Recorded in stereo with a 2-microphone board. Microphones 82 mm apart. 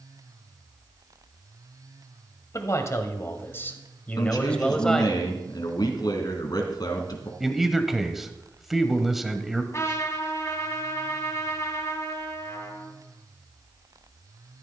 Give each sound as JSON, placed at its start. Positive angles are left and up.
{"t": 2.5, "sound": "a man speaking", "side_deg": 40, "distance_m": 1.8}
{"t": 4.2, "sound": "a man speaking", "side_deg": 55, "distance_m": 3.0}
{"t": 7.4, "sound": "a man speaking", "side_deg": 0, "distance_m": 1.5}
{"t": 9.7, "sound": "a trumpet", "side_deg": 35, "distance_m": 3.0}